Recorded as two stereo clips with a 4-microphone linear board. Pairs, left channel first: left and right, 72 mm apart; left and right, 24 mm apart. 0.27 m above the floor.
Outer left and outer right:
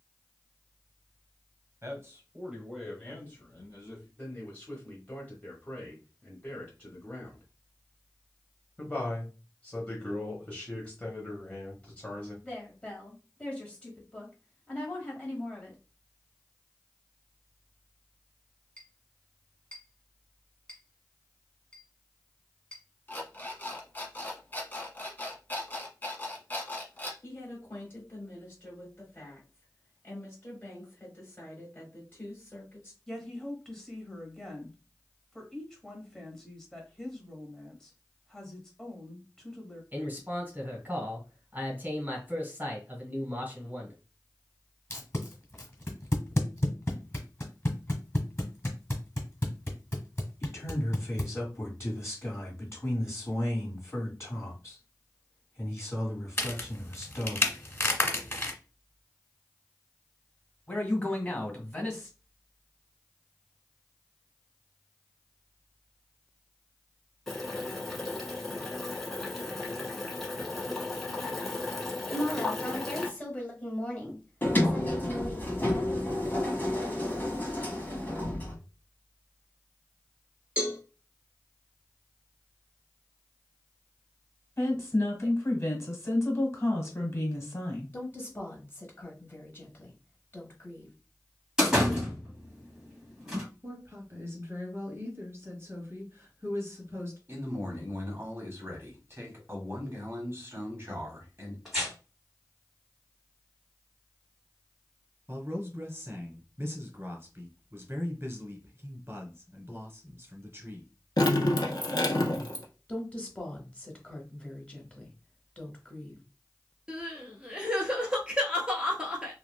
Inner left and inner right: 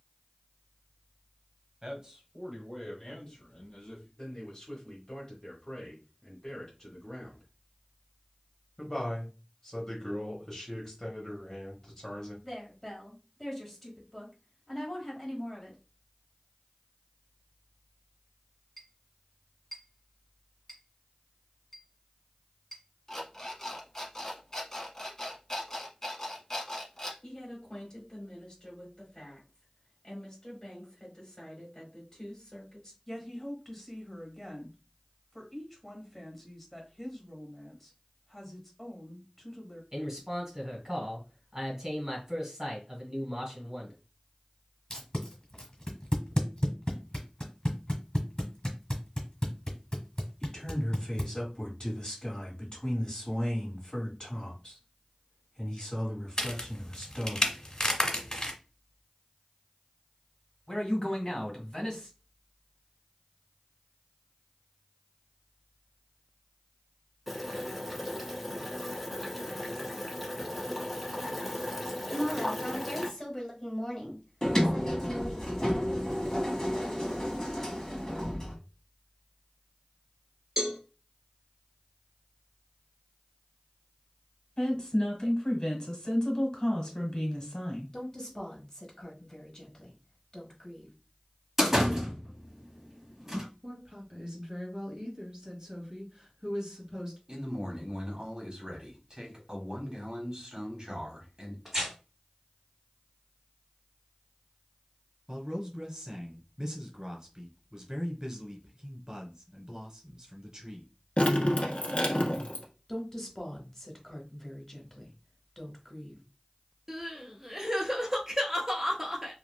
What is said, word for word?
That sporty way of answering, as if... Then they would swiftly dart at their prey and bear it to the ground. "Goodbye," said the girl as she extended her hand to Tarzan. "There, Belle. There's your stupid book, and I won't have any more of it." He had acquainted the minister with the facts, and Mister Banks had decided that the two circuits... Yet he hoped to see her again, for each one fancies that his romance has its own tutelary... In response to her call, I obtained my first sight of a new Martian wonder. He turned her face upward to the sky between the swaying fir tops, and he saw the reflection of a star. "Where are you going now? To Venice?" Tomorrow, on a very sober-looking morning, Hence, nothing prevents a sensible cause from being assigned. "Don't despond," said Carton very gently. "Don't grieve." "Poor Papa isn't very well either," said Sophie, who was supposed... "In the morning, when all is ready, take a one-gallon stone jar and..." While Rosebreast sang, Missus Grosby was very busily picking buds and blossoms from the tree. "Don't despond," said Carton very gently. "Don't grieve."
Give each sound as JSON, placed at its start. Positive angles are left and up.
{"t": 1.8, "sound": "a man speaking", "side_deg": -45, "distance_m": 1.2}
{"t": 4.2, "sound": "a man speaking", "side_deg": 20, "distance_m": 1.0}
{"t": 8.8, "sound": "a man speaking", "side_deg": 20, "distance_m": 1.1}
{"t": 12.4, "sound": "a woman speaking", "side_deg": 15, "distance_m": 1.5}
{"t": 18.8, "sound": "a clink", "side_deg": 15, "distance_m": 1.4}
{"t": 23.1, "sound": "an alarm clock", "side_deg": 25, "distance_m": 0.9}
{"t": 27.2, "sound": "a woman speaking", "side_deg": 25, "distance_m": 1.6}
{"t": 33.1, "sound": "a woman speaking", "side_deg": 5, "distance_m": 1.1}
{"t": 39.9, "sound": "a man speaking", "side_deg": -20, "distance_m": 1.4}
{"t": 44.9, "sound": "tape being pulled", "side_deg": 35, "distance_m": 1.4}
{"t": 50.4, "sound": "a man speaking", "side_deg": 40, "distance_m": 2.0}
{"t": 56.4, "sound": "a crack", "side_deg": 35, "distance_m": 0.9}
{"t": 60.7, "sound": "a man speaking", "side_deg": 25, "distance_m": 1.8}
{"t": 67.3, "sound": "boiling", "side_deg": 0, "distance_m": 1.1}
{"t": 72.1, "sound": "a woman speaking", "side_deg": 20, "distance_m": 1.2}
{"t": 74.4, "sound": "a sliding door", "side_deg": 30, "distance_m": 1.1}
{"t": 80.6, "sound": "a cowbell", "side_deg": -15, "distance_m": 1.6}
{"t": 84.6, "sound": "a woman speaking", "side_deg": 40, "distance_m": 1.4}
{"t": 87.9, "sound": "a woman speaking", "side_deg": 30, "distance_m": 1.1}
{"t": 91.6, "sound": "a door slam", "side_deg": -10, "distance_m": 1.6}
{"t": 93.6, "sound": "a woman speaking", "side_deg": -35, "distance_m": 1.8}
{"t": 97.3, "sound": "a man speaking", "side_deg": -30, "distance_m": 1.4}
{"t": 101.7, "sound": "tearing paper", "side_deg": -5, "distance_m": 2.5}
{"t": 105.3, "sound": "a man speaking", "side_deg": -35, "distance_m": 1.1}
{"t": 111.2, "sound": "dripping", "side_deg": 75, "distance_m": 0.9}
{"t": 112.9, "sound": "a woman speaking", "side_deg": 20, "distance_m": 1.0}
{"t": 116.9, "sound": "crying", "side_deg": -15, "distance_m": 0.9}